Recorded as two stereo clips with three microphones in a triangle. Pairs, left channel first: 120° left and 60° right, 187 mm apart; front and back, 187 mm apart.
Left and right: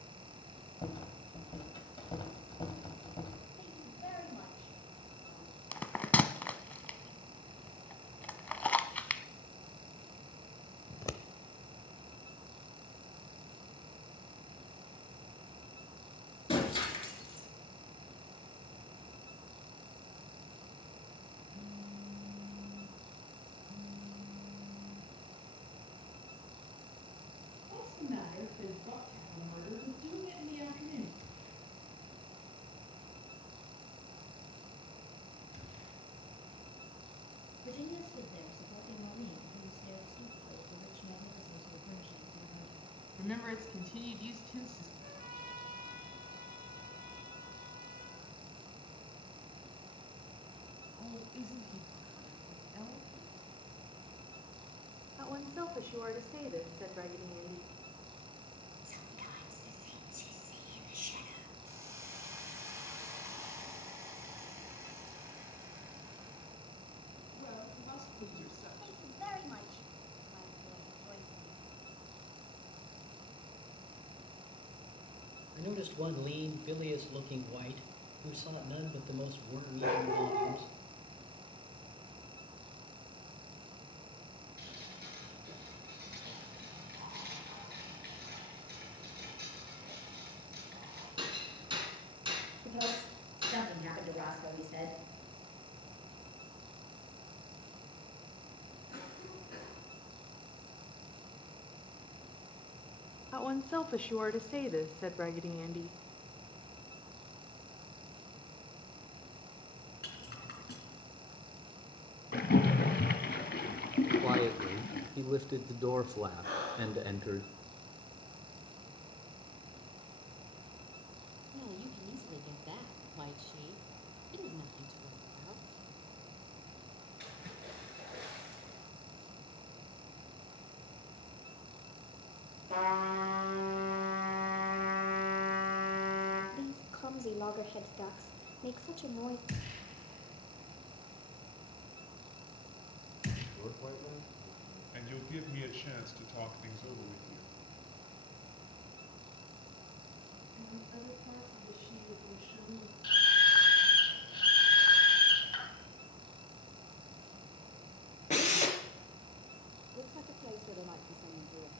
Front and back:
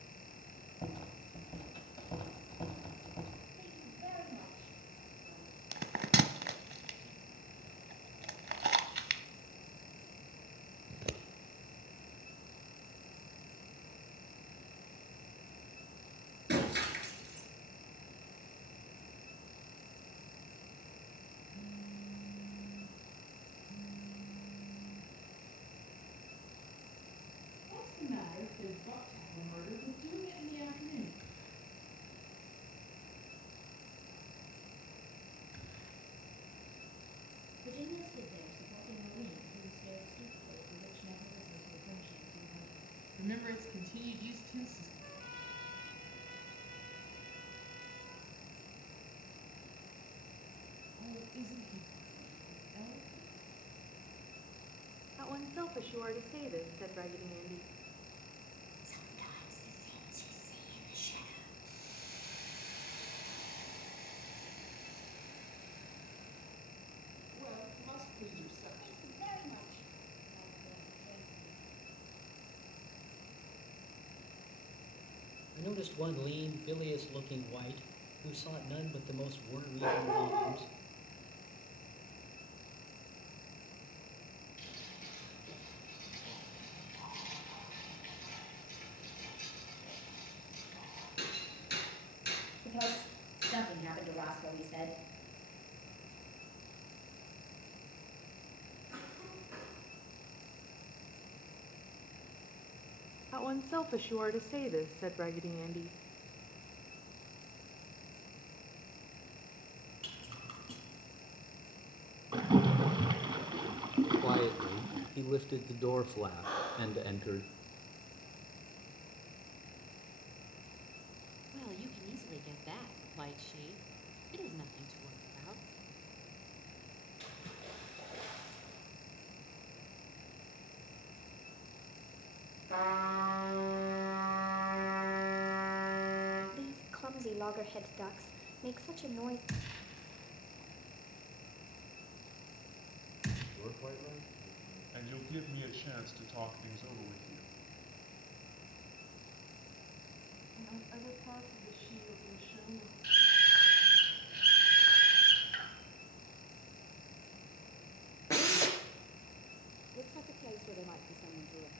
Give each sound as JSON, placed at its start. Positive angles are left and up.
{"t": 0.8, "sound": "a rattle", "azimuth_deg": 60, "distance_m": 2.5}
{"t": 3.6, "sound": "a woman speaking", "azimuth_deg": 155, "distance_m": 3.0}
{"t": 5.7, "sound": "a bell", "azimuth_deg": -160, "distance_m": 0.8}
{"t": 10.9, "sound": "scissors", "azimuth_deg": -170, "distance_m": 0.7}
{"t": 16.5, "sound": "breaking glass", "azimuth_deg": 175, "distance_m": 3.5}
{"t": 21.5, "sound": "a phone buzzing", "azimuth_deg": -5, "distance_m": 4.5}
{"t": 27.7, "sound": "a woman speaking", "azimuth_deg": -30, "distance_m": 3.5}
{"t": 31.2, "sound": "a gunshot", "azimuth_deg": -100, "distance_m": 3.5}
{"t": 37.6, "sound": "a woman speaking", "azimuth_deg": 140, "distance_m": 4.0}
{"t": 43.2, "sound": "a woman speaking", "azimuth_deg": -155, "distance_m": 2.5}
{"t": 45.0, "sound": "a trumpet", "azimuth_deg": -35, "distance_m": 8.5}
{"t": 51.0, "sound": "a woman speaking", "azimuth_deg": -145, "distance_m": 2.5}
{"t": 55.2, "sound": "a woman speaking", "azimuth_deg": -115, "distance_m": 1.2}
{"t": 58.9, "sound": "whispering", "azimuth_deg": -30, "distance_m": 3.0}
{"t": 61.6, "sound": "a hiss", "azimuth_deg": 15, "distance_m": 2.5}
{"t": 67.3, "sound": "a woman speaking", "azimuth_deg": 135, "distance_m": 4.5}
{"t": 68.8, "sound": "a woman speaking", "azimuth_deg": 30, "distance_m": 2.5}
{"t": 75.5, "sound": "a man speaking", "azimuth_deg": -45, "distance_m": 1.5}
{"t": 79.8, "sound": "a dog barking", "azimuth_deg": -45, "distance_m": 8.5}
{"t": 84.6, "sound": "dripping", "azimuth_deg": -40, "distance_m": 6.5}
{"t": 91.2, "sound": "hammering", "azimuth_deg": 0, "distance_m": 2.5}
{"t": 92.7, "sound": "a woman speaking", "azimuth_deg": -35, "distance_m": 7.0}
{"t": 98.9, "sound": "a cough", "azimuth_deg": 105, "distance_m": 6.0}
{"t": 103.3, "sound": "a woman speaking", "azimuth_deg": 50, "distance_m": 0.7}
{"t": 110.0, "sound": "a rattle", "azimuth_deg": 125, "distance_m": 4.0}
{"t": 112.3, "sound": "a splash", "azimuth_deg": 120, "distance_m": 1.2}
{"t": 114.2, "sound": "a man speaking", "azimuth_deg": -25, "distance_m": 0.9}
{"t": 116.4, "sound": "breathing", "azimuth_deg": -70, "distance_m": 6.0}
{"t": 121.5, "sound": "a woman speaking", "azimuth_deg": -85, "distance_m": 1.2}
{"t": 127.2, "sound": "a splash", "azimuth_deg": -50, "distance_m": 7.5}
{"t": 132.7, "sound": "a trumpet", "azimuth_deg": -20, "distance_m": 7.0}
{"t": 136.5, "sound": "a woman speaking", "azimuth_deg": 90, "distance_m": 0.9}
{"t": 139.5, "sound": "a gunshot", "azimuth_deg": -90, "distance_m": 3.0}
{"t": 143.6, "sound": "a man speaking", "azimuth_deg": 65, "distance_m": 1.4}
{"t": 144.9, "sound": "a man speaking", "azimuth_deg": 120, "distance_m": 2.0}
{"t": 150.6, "sound": "a woman speaking", "azimuth_deg": -80, "distance_m": 2.5}
{"t": 153.0, "sound": "a scream", "azimuth_deg": 180, "distance_m": 2.5}
{"t": 158.3, "sound": "a drill", "azimuth_deg": 75, "distance_m": 3.5}
{"t": 159.9, "sound": "a woman speaking", "azimuth_deg": -30, "distance_m": 1.0}